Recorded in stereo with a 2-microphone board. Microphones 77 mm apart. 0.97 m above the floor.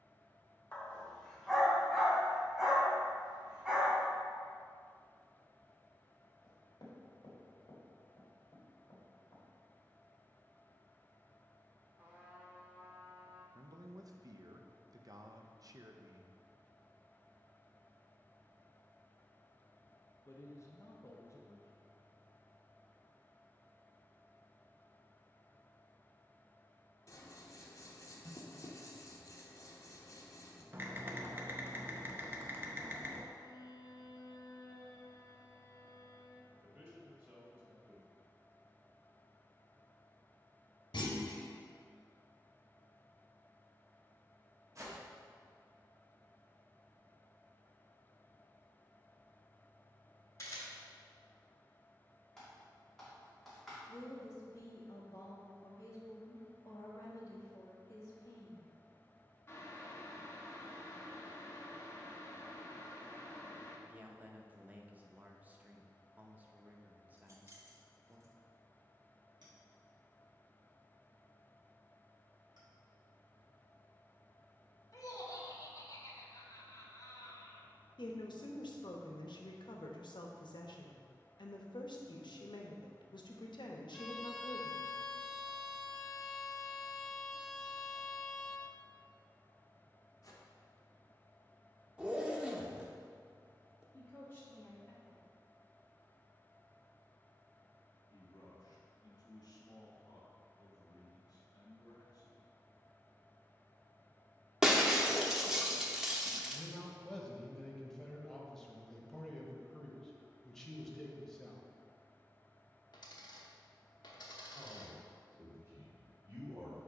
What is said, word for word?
Trembling with fear, the God cheered me. But it is not always a good thing. The vision itself is complete. Will this be a balm for his wound or a remedy for his fiend? The outlet of the lake is a large stream, almost a river beside a point. He had no sooner spoken than she recovered her self-possession, and the first use she made of it was to pretend she had not heard him. He coached me an echo. He rushed into a small hut of reeds and grasses. Near Mount Pleasant, he met a Confederate officer with a party of recruits, which he was taking south. Come to the king. You are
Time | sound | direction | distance
0.7 | a dog barking | 20° left (ahead or behind) | 0.8 m
6.4 | knocking | 65° left (ahead or behind) | 1.7 m
12.0 | a trumpet | 20° right (ahead or behind) | 1.1 m
13.6 | a man speaking | 50° right (ahead or behind) | 0.5 m
20.2 | a man speaking | 40° left (ahead or behind) | 0.7 m
27.1 | scissors | 40° left (ahead or behind) | 0.8 m
30.7 | typing on a keyboard | 30° right (ahead or behind) | 0.6 m
33.4 | a violin | 55° left (ahead or behind) | 0.5 m
36.5 | a man speaking | 30° right (ahead or behind) | 1.5 m
40.9 | a clunk | 80° left | 1.1 m
44.8 | a whoosh | 45° right (ahead or behind) | 1.2 m
50.4 | a camera shutter | 40° left (ahead or behind) | 2 m
52.4 | typing on a keyboard | 5° left (ahead or behind) | 2 m
53.9 | a woman speaking | 40° left (ahead or behind) | 1.4 m
59.5 | boiling | 30° left (ahead or behind) | 0.8 m
63.9 | a man speaking | 20° right (ahead or behind) | 0.7 m
67.2 | keys jangling | 40° right (ahead or behind) | 0.7 m
69.4 | a clink | 70° right (ahead or behind) | 1.8 m
74.9 | laughter | 45° left (ahead or behind) | 1.3 m
78.0 | a woman speaking | 80° left | 0.8 m
83.9 | a violin | centre (ahead or behind) | 0.6 m
90.2 | a whoosh | 50° left (ahead or behind) | 1.0 m
92.0 | a zipper | 10° right (ahead or behind) | 0.7 m
93.9 | a woman speaking | 30° left (ahead or behind) | 1.8 m
98.1 | a man speaking | 55° left (ahead or behind) | 2 m
104.6 | breaking glass | 5° right (ahead or behind) | 0.7 m
106.5 | a man speaking | 5° left (ahead or behind) | 1.0 m
112.9 | a dropped coin | 70° left (ahead or behind) | 0.9 m
114.5 | a man speaking | 35° right (ahead or behind) | 2 m